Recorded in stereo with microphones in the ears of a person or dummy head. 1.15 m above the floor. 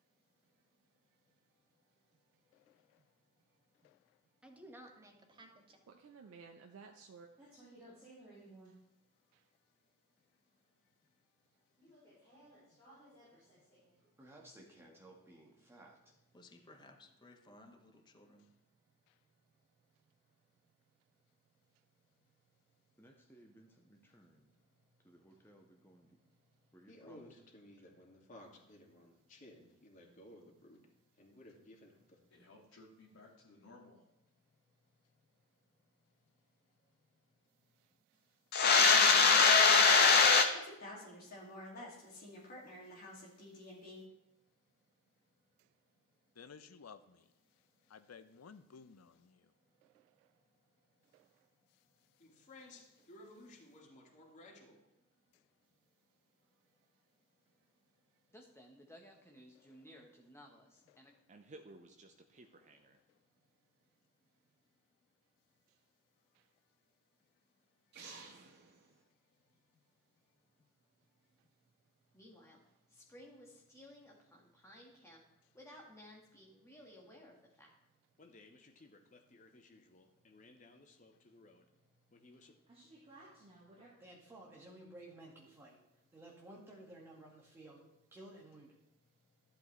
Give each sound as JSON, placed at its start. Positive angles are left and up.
{"t": 4.4, "sound": "a woman speaking", "side_deg": -5, "distance_m": 1.4}
{"t": 5.9, "sound": "a woman speaking", "side_deg": -80, "distance_m": 0.7}
{"t": 7.4, "sound": "a woman speaking", "side_deg": -5, "distance_m": 2.5}
{"t": 11.8, "sound": "a woman speaking", "side_deg": 20, "distance_m": 4.0}
{"t": 14.2, "sound": "a man speaking", "side_deg": -10, "distance_m": 1.6}
{"t": 16.3, "sound": "a man speaking", "side_deg": 25, "distance_m": 1.4}
{"t": 23.0, "sound": "a man speaking", "side_deg": 10, "distance_m": 0.7}
{"t": 26.9, "sound": "a man speaking", "side_deg": 45, "distance_m": 2.0}
{"t": 32.3, "sound": "a man speaking", "side_deg": 70, "distance_m": 2.0}
{"t": 38.5, "sound": "a scream", "side_deg": 55, "distance_m": 0.9}
{"t": 40.5, "sound": "a woman speaking", "side_deg": 50, "distance_m": 2.5}
{"t": 46.4, "sound": "a man speaking", "side_deg": 80, "distance_m": 0.6}
{"t": 52.2, "sound": "a man speaking", "side_deg": 45, "distance_m": 2.5}
{"t": 58.3, "sound": "a man speaking", "side_deg": 15, "distance_m": 1.0}
{"t": 61.3, "sound": "a man speaking", "side_deg": -35, "distance_m": 0.8}
{"t": 67.9, "sound": "an explosion", "side_deg": -65, "distance_m": 1.6}
{"t": 72.1, "sound": "a woman speaking", "side_deg": 15, "distance_m": 1.6}
{"t": 78.2, "sound": "a man speaking", "side_deg": 35, "distance_m": 0.7}
{"t": 82.7, "sound": "a woman speaking", "side_deg": -25, "distance_m": 1.7}
{"t": 84.0, "sound": "a man speaking", "side_deg": -10, "distance_m": 1.8}